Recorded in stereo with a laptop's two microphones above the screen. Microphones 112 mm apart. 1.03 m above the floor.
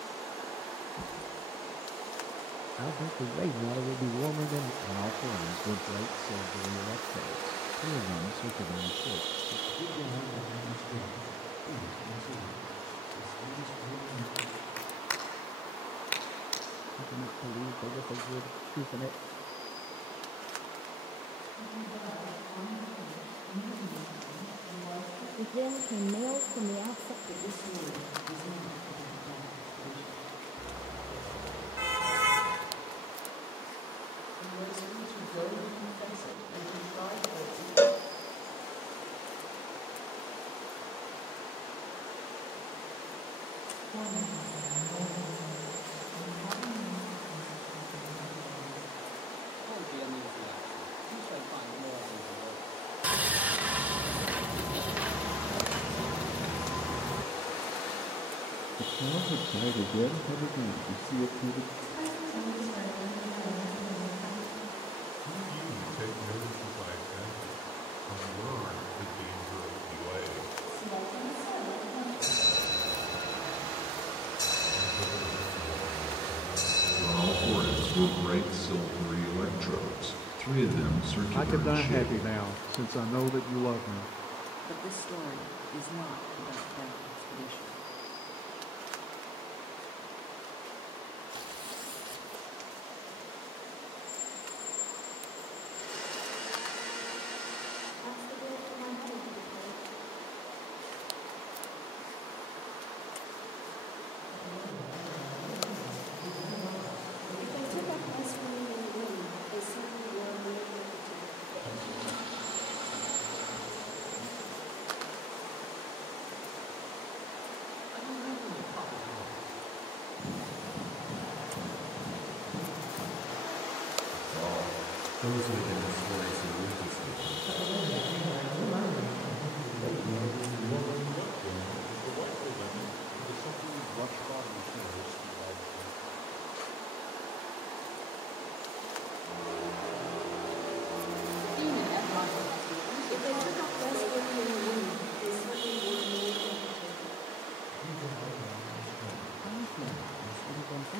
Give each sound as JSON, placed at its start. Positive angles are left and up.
{"t": 1.0, "sound": "a whoosh", "side_deg": -60, "distance_m": 3.0}
{"t": 2.8, "sound": "a man speaking", "side_deg": -15, "distance_m": 0.5}
{"t": 4.8, "sound": "a man speaking", "side_deg": -40, "distance_m": 0.6}
{"t": 9.7, "sound": "a man speaking", "side_deg": 60, "distance_m": 1.9}
{"t": 14.4, "sound": "a clap", "side_deg": 15, "distance_m": 3.0}
{"t": 17.0, "sound": "a woman speaking", "side_deg": 25, "distance_m": 0.6}
{"t": 21.6, "sound": "a woman speaking", "side_deg": 45, "distance_m": 9.5}
{"t": 25.4, "sound": "a woman speaking", "side_deg": -55, "distance_m": 0.6}
{"t": 27.2, "sound": "a woman speaking", "side_deg": 55, "distance_m": 2.5}
{"t": 30.6, "sound": "a car horn", "side_deg": -25, "distance_m": 2.5}
{"t": 34.4, "sound": "a woman speaking", "side_deg": 40, "distance_m": 3.5}
{"t": 37.8, "sound": "a cowbell", "side_deg": 20, "distance_m": 0.6}
{"t": 43.9, "sound": "a woman speaking", "side_deg": 10, "distance_m": 6.0}
{"t": 49.7, "sound": "a man speaking", "side_deg": -65, "distance_m": 2.0}
{"t": 53.0, "sound": "sawing", "side_deg": -15, "distance_m": 0.8}
{"t": 58.8, "sound": "a man speaking", "side_deg": 60, "distance_m": 1.2}
{"t": 61.8, "sound": "a woman speaking", "side_deg": 25, "distance_m": 7.5}
{"t": 65.2, "sound": "a man speaking", "side_deg": -20, "distance_m": 5.0}
{"t": 70.6, "sound": "a woman speaking", "side_deg": 65, "distance_m": 7.0}
{"t": 72.2, "sound": "a bell", "side_deg": 35, "distance_m": 1.0}
{"t": 77.0, "sound": "a man speaking", "side_deg": 5, "distance_m": 8.5}
{"t": 81.3, "sound": "a man speaking", "side_deg": 20, "distance_m": 0.8}
{"t": 84.6, "sound": "a woman speaking", "side_deg": 15, "distance_m": 1.8}
{"t": 91.3, "sound": "tearing paper", "side_deg": -45, "distance_m": 3.0}
{"t": 95.7, "sound": "a blender", "side_deg": 10, "distance_m": 4.0}
{"t": 98.0, "sound": "a woman speaking", "side_deg": 35, "distance_m": 4.0}
{"t": 104.3, "sound": "a man speaking", "side_deg": 60, "distance_m": 7.5}
{"t": 107.4, "sound": "a woman speaking", "side_deg": 70, "distance_m": 2.5}
{"t": 111.4, "sound": "a toilet flushing", "side_deg": -55, "distance_m": 2.0}
{"t": 117.9, "sound": "a man speaking", "side_deg": -10, "distance_m": 3.5}
{"t": 120.2, "sound": "tapping", "side_deg": 70, "distance_m": 8.0}
{"t": 124.1, "sound": "a man speaking", "side_deg": -20, "distance_m": 5.0}
{"t": 127.5, "sound": "a man speaking", "side_deg": 20, "distance_m": 7.0}
{"t": 129.2, "sound": "a man speaking", "side_deg": 25, "distance_m": 4.5}
{"t": 131.1, "sound": "a man speaking", "side_deg": 75, "distance_m": 3.0}
{"t": 133.6, "sound": "a man speaking", "side_deg": -80, "distance_m": 1.8}
{"t": 139.3, "sound": "a piano", "side_deg": 75, "distance_m": 7.0}
{"t": 141.4, "sound": "a woman speaking", "side_deg": -40, "distance_m": 3.0}
{"t": 143.1, "sound": "a woman speaking", "side_deg": 10, "distance_m": 2.5}
{"t": 147.7, "sound": "a man speaking", "side_deg": -20, "distance_m": 4.5}
{"t": 149.4, "sound": "a man speaking", "side_deg": 50, "distance_m": 0.7}